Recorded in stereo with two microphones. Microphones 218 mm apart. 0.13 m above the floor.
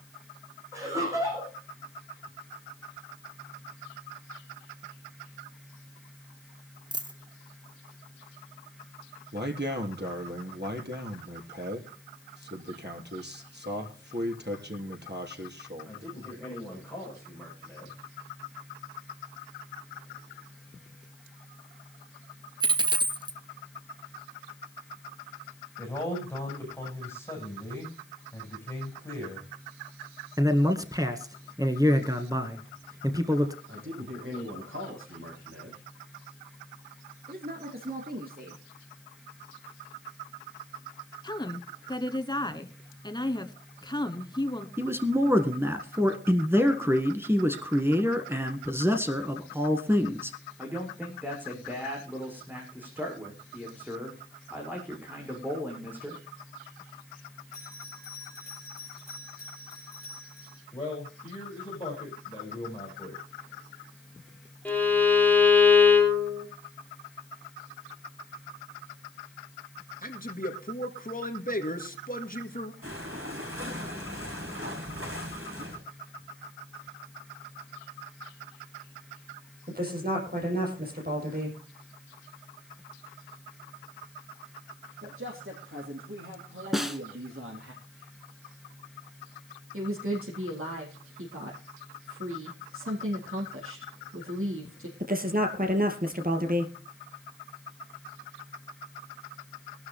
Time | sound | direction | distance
0.7 | laughter | 15° right (ahead or behind) | 9 m
6.9 | a dropped coin | 20° right (ahead or behind) | 1.7 m
9.3 | a man speaking | 50° right (ahead or behind) | 3 m
15.8 | a man speaking | centre (ahead or behind) | 9 m
22.6 | a dropped coin | 20° right (ahead or behind) | 0.9 m
25.8 | a man speaking | 10° left (ahead or behind) | 9 m
30.4 | a man speaking | 15° right (ahead or behind) | 1.6 m
33.7 | a man speaking | 70° right (ahead or behind) | 7 m
37.3 | a woman speaking | 45° right (ahead or behind) | 2 m
41.2 | a woman speaking | 20° left (ahead or behind) | 1.2 m
44.8 | a man speaking | 10° right (ahead or behind) | 1.4 m
50.6 | a man speaking | 10° right (ahead or behind) | 6.5 m
57.5 | a bell | 30° right (ahead or behind) | 9.5 m
60.7 | a man speaking | 20° left (ahead or behind) | 6 m
64.7 | a violin | 5° left (ahead or behind) | 3 m
70.0 | a man speaking | 40° left (ahead or behind) | 2 m
72.8 | breathing | 80° right | 6.5 m
79.7 | a woman speaking | 45° right (ahead or behind) | 5.5 m
85.0 | a man speaking | 70° right (ahead or behind) | 4 m
86.7 | a snare drum | centre (ahead or behind) | 1.5 m
89.7 | a woman speaking | 75° right (ahead or behind) | 4 m
95.0 | a woman speaking | 40° right (ahead or behind) | 2.5 m